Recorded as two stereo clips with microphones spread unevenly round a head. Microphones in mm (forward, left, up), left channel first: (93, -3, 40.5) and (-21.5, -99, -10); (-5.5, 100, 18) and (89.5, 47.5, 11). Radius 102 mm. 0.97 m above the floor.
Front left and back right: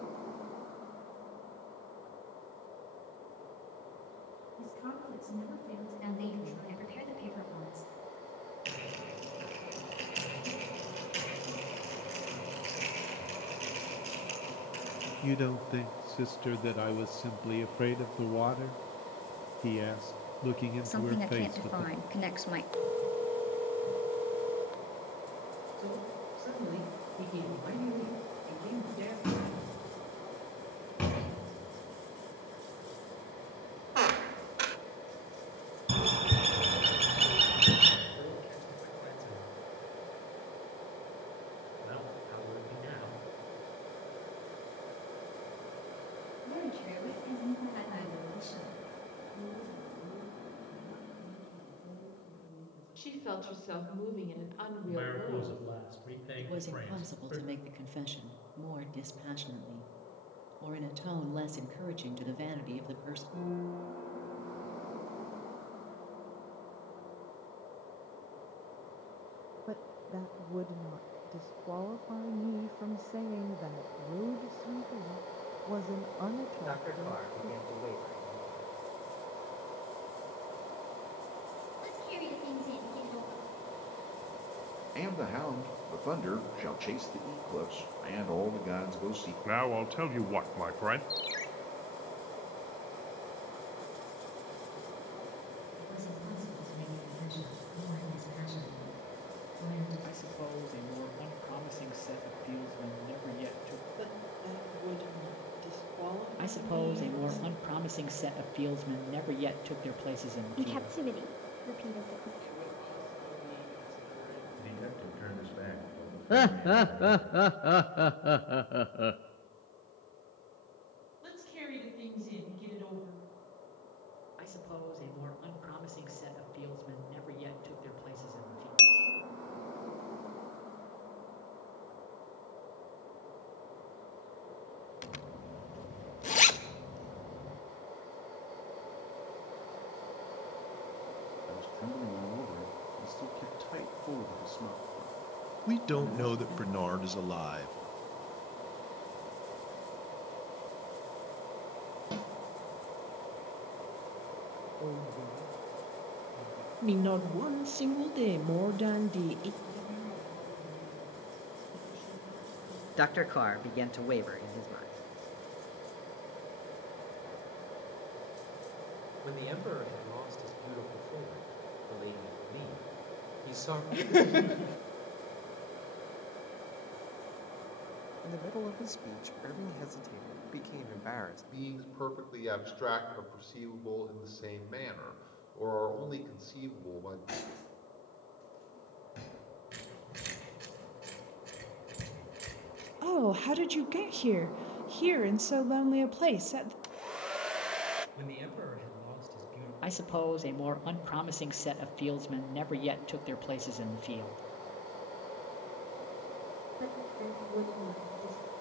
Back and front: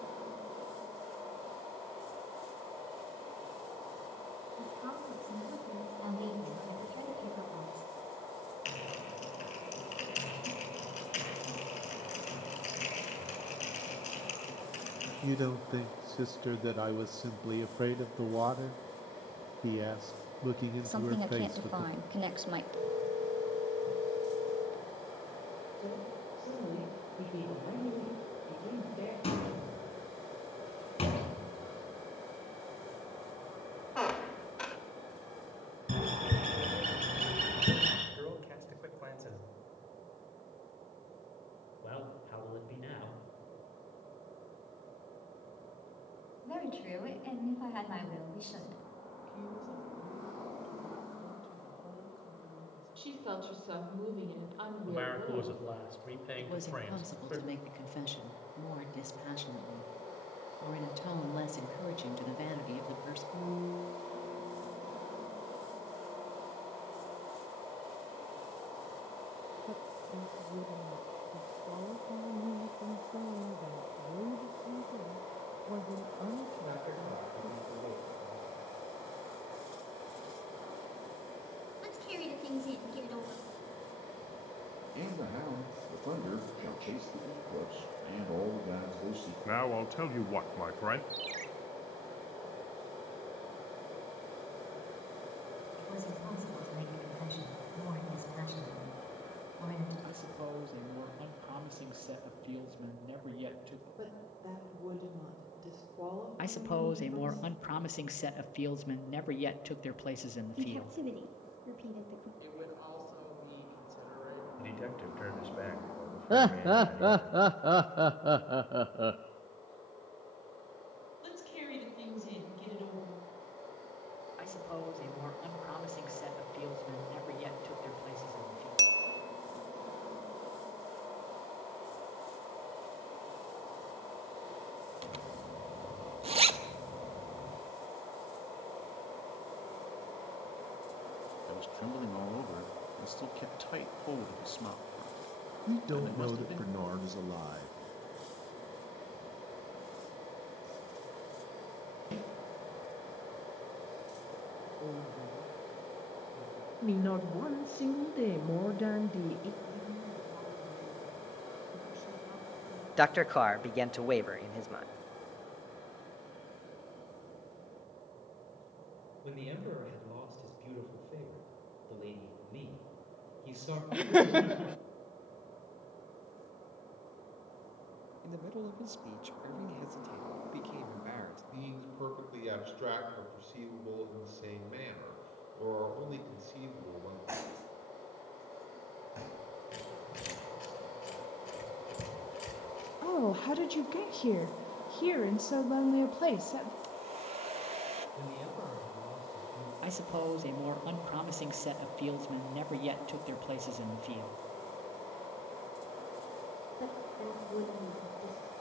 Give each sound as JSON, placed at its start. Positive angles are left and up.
{"t": 4.6, "sound": "a woman speaking", "azimuth_deg": 45, "distance_m": 8.0}
{"t": 6.0, "sound": "a woman speaking", "azimuth_deg": 15, "distance_m": 7.0}
{"t": 8.7, "sound": "typing on a keyboard", "azimuth_deg": 160, "distance_m": 7.0}
{"t": 15.2, "sound": "a man speaking", "azimuth_deg": 15, "distance_m": 0.6}
{"t": 20.9, "sound": "a woman speaking", "azimuth_deg": 15, "distance_m": 1.4}
{"t": 22.7, "sound": "a phone ringing", "azimuth_deg": -60, "distance_m": 1.2}
{"t": 25.8, "sound": "a woman speaking", "azimuth_deg": -155, "distance_m": 3.5}
{"t": 29.2, "sound": "a door slam", "azimuth_deg": 125, "distance_m": 6.5}
{"t": 34.0, "sound": "a squeak", "azimuth_deg": -130, "distance_m": 0.5}
{"t": 35.9, "sound": "a bird", "azimuth_deg": -90, "distance_m": 2.5}
{"t": 38.1, "sound": "a man speaking", "azimuth_deg": 40, "distance_m": 5.5}
{"t": 41.8, "sound": "a man speaking", "azimuth_deg": -175, "distance_m": 3.0}
{"t": 46.4, "sound": "a woman speaking", "azimuth_deg": 75, "distance_m": 7.5}
{"t": 49.2, "sound": "a woman speaking", "azimuth_deg": 65, "distance_m": 7.0}
{"t": 53.0, "sound": "a woman speaking", "azimuth_deg": 5, "distance_m": 3.0}
{"t": 54.9, "sound": "a man speaking", "azimuth_deg": 75, "distance_m": 4.0}
{"t": 56.4, "sound": "a woman speaking", "azimuth_deg": 175, "distance_m": 1.4}
{"t": 63.3, "sound": "a piano", "azimuth_deg": 175, "distance_m": 8.5}
{"t": 69.7, "sound": "a woman speaking", "azimuth_deg": -80, "distance_m": 0.7}
{"t": 76.7, "sound": "a man speaking", "azimuth_deg": -40, "distance_m": 3.5}
{"t": 81.8, "sound": "a woman speaking", "azimuth_deg": 60, "distance_m": 8.0}
{"t": 85.0, "sound": "a man speaking", "azimuth_deg": -65, "distance_m": 1.7}
{"t": 89.5, "sound": "a man speaking", "azimuth_deg": -160, "distance_m": 0.7}
{"t": 91.1, "sound": "a ringtone", "azimuth_deg": -25, "distance_m": 1.3}
{"t": 95.8, "sound": "a woman speaking", "azimuth_deg": 80, "distance_m": 9.0}
{"t": 100.0, "sound": "a man speaking", "azimuth_deg": 0, "distance_m": 2.0}
{"t": 104.0, "sound": "a woman speaking", "azimuth_deg": -100, "distance_m": 2.5}
{"t": 106.4, "sound": "a man speaking", "azimuth_deg": 170, "distance_m": 1.0}
{"t": 110.6, "sound": "a woman speaking", "azimuth_deg": -60, "distance_m": 1.6}
{"t": 112.4, "sound": "a woman speaking", "azimuth_deg": 35, "distance_m": 9.0}
{"t": 114.6, "sound": "a man speaking", "azimuth_deg": 70, "distance_m": 5.0}
{"t": 116.3, "sound": "laughter", "azimuth_deg": 15, "distance_m": 0.5}
{"t": 121.2, "sound": "a woman speaking", "azimuth_deg": 130, "distance_m": 7.0}
{"t": 124.4, "sound": "a man speaking", "azimuth_deg": 70, "distance_m": 3.5}
{"t": 128.8, "sound": "a bell", "azimuth_deg": -30, "distance_m": 0.5}
{"t": 135.0, "sound": "a zipper", "azimuth_deg": -5, "distance_m": 1.0}
{"t": 141.5, "sound": "a man speaking", "azimuth_deg": 115, "distance_m": 1.3}
{"t": 145.7, "sound": "a man speaking", "azimuth_deg": -70, "distance_m": 0.8}
{"t": 152.1, "sound": "a snare drum", "azimuth_deg": -75, "distance_m": 2.0}
{"t": 154.8, "sound": "a man speaking", "azimuth_deg": -110, "distance_m": 0.9}
{"t": 156.8, "sound": "a woman speaking", "azimuth_deg": -130, "distance_m": 1.0}
{"t": 159.6, "sound": "a woman speaking", "azimuth_deg": 35, "distance_m": 8.5}
{"t": 163.0, "sound": "a man speaking", "azimuth_deg": 60, "distance_m": 1.0}
{"t": 169.2, "sound": "a man speaking", "azimuth_deg": -75, "distance_m": 3.5}
{"t": 173.9, "sound": "laughter", "azimuth_deg": 40, "distance_m": 1.0}
{"t": 178.2, "sound": "a man speaking", "azimuth_deg": -35, "distance_m": 1.1}
{"t": 181.5, "sound": "a man speaking", "azimuth_deg": -25, "distance_m": 4.0}
{"t": 187.3, "sound": "cutlery clinking", "azimuth_deg": 40, "distance_m": 4.5}
{"t": 189.7, "sound": "a squeak", "azimuth_deg": 180, "distance_m": 2.5}
{"t": 193.0, "sound": "a woman speaking", "azimuth_deg": -155, "distance_m": 0.9}
{"t": 196.8, "sound": "a hair dryer", "azimuth_deg": -40, "distance_m": 0.7}
{"t": 198.2, "sound": "a man speaking", "azimuth_deg": -120, "distance_m": 3.5}
{"t": 199.8, "sound": "a man speaking", "azimuth_deg": -15, "distance_m": 1.5}
{"t": 206.8, "sound": "a woman speaking", "azimuth_deg": 180, "distance_m": 2.5}